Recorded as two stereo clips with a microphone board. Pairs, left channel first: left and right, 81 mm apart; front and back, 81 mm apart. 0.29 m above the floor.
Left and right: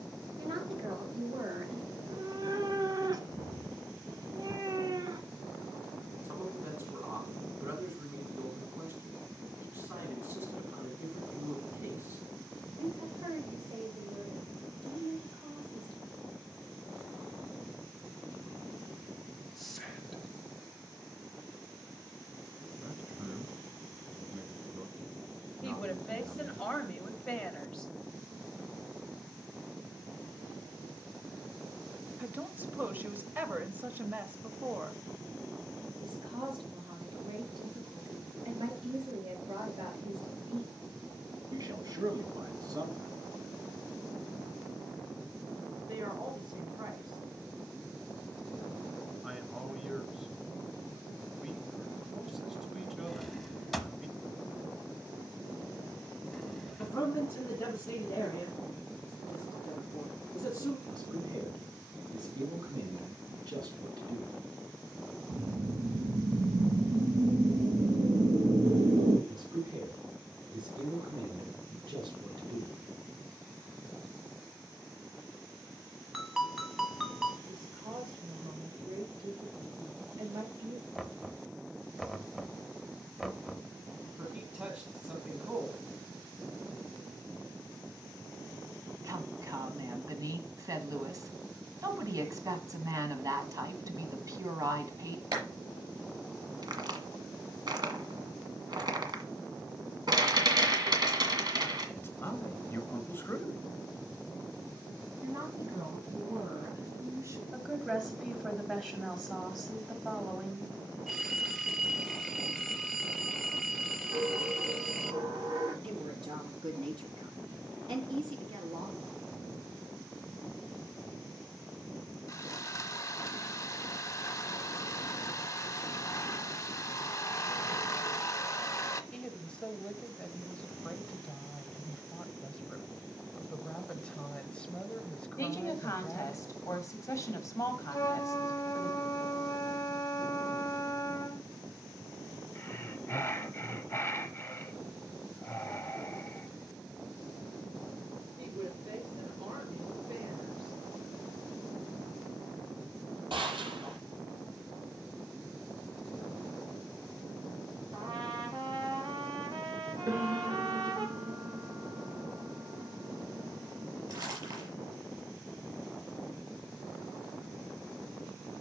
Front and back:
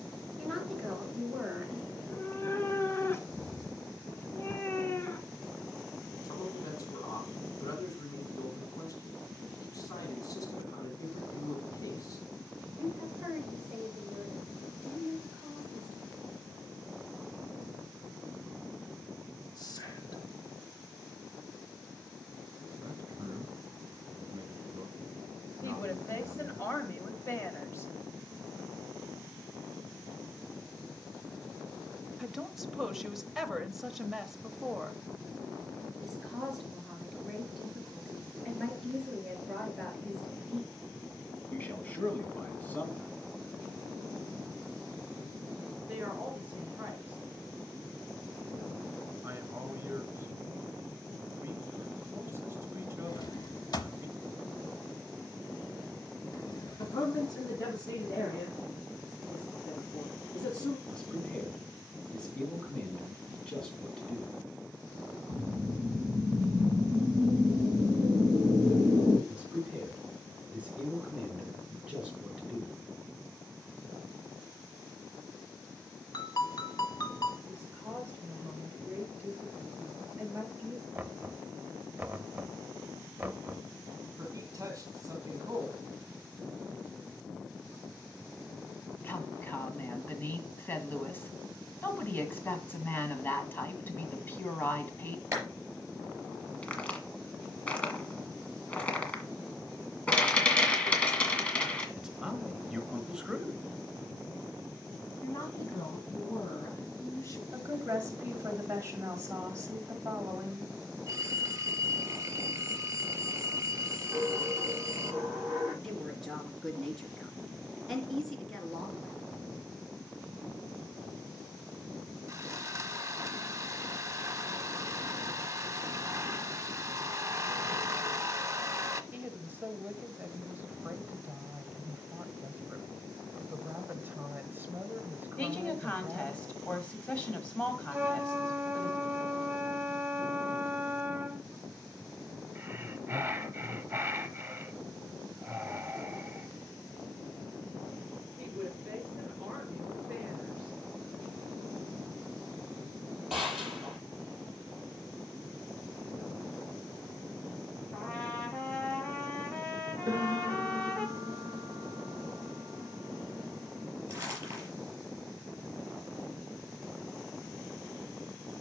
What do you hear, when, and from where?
0.4 s a woman speaking: 95° right, 3.5 m
1.9 s a cat meowing: 60° right, 1.0 m
6.2 s a man speaking: 30° right, 3 m
12.8 s a woman speaking: 115° right, 5 m
19.6 s whispering: straight ahead, 2 m
22.8 s a man speaking: 155° right, 1.8 m
25.6 s a woman speaking: 20° left, 1.8 m
32.2 s a woman speaking: 100° right, 0.9 m
36.0 s a woman speaking: 90° right, 5 m
41.5 s a man speaking: 65° right, 2.5 m
45.9 s a woman speaking: 115° right, 4.5 m
49.2 s a man speaking: 170° right, 1.7 m
53.1 s a drawer: straight ahead, 0.9 m
56.8 s a man speaking: 30° left, 2.5 m
60.9 s a man speaking: 75° right, 3 m
65.3 s a whoosh: 85° right, 4 m
69.3 s a man speaking: 105° right, 4.5 m
76.1 s a ringtone: 5° right, 1.7 m
77.5 s a woman speaking: 115° right, 5.5 m
81.0 s knocking: 175° right, 0.6 m
84.2 s a man speaking: 145° right, 2 m
89.0 s a woman speaking: 60° right, 2 m
95.3 s a clap: 125° right, 5 m
96.6 s a crack: 70° right, 1.6 m
100.1 s a rattle: 75° right, 2 m
102.0 s a man speaking: 105° left, 1.5 m
105.2 s a woman speaking: 45° right, 2.0 m
107.5 s a woman speaking: 155° right, 1.7 m
111.1 s a phone ringing: 175° right, 0.8 m
114.1 s a dropped coin: 110° right, 4 m
115.8 s a woman speaking: 85° right, 3.5 m
122.3 s sawing: 135° left, 0.6 m
129.1 s a woman speaking: 150° left, 1.1 m
135.4 s a woman speaking: 65° left, 1.8 m
137.9 s a flute: 115° left, 0.8 m
142.6 s breathing: 130° left, 0.9 m
148.4 s a woman speaking: 110° right, 5.5 m
153.3 s a gunshot: 100° right, 6 m
157.9 s a trumpet: 75° right, 4 m
160.1 s a piano: 135° right, 1.4 m
164.1 s crumpling: 120° right, 5 m